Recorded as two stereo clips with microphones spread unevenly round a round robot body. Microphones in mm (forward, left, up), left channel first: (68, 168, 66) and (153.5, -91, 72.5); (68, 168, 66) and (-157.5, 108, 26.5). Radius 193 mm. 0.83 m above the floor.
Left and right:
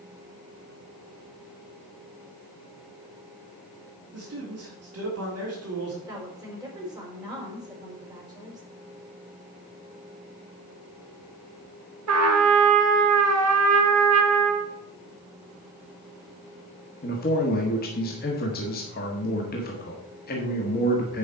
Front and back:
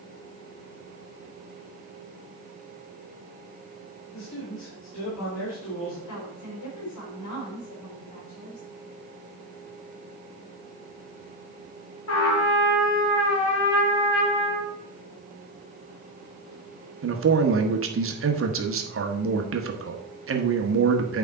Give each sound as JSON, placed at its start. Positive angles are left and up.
{"t": 4.1, "sound": "a man speaking", "azimuth_deg": -40, "distance_m": 3.0}
{"t": 6.1, "sound": "a woman speaking", "azimuth_deg": 5, "distance_m": 4.5}
{"t": 12.1, "sound": "a trumpet", "azimuth_deg": -40, "distance_m": 1.6}
{"t": 17.0, "sound": "a man speaking", "azimuth_deg": 170, "distance_m": 1.5}